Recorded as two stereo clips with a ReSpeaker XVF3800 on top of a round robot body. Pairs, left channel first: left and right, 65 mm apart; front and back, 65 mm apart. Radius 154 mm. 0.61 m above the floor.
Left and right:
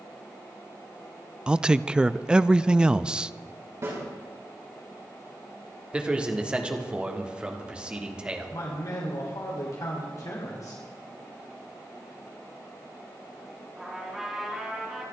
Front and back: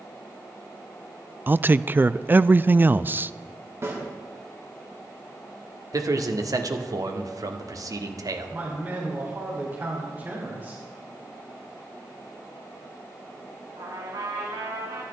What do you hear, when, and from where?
1.5 s a man speaking: 155° right, 0.6 m
3.8 s a snare drum: 135° right, 7 m
5.9 s a man speaking: 165° right, 1.8 m
8.5 s a man speaking: 120° left, 3 m
13.8 s a trumpet: 175° right, 3.5 m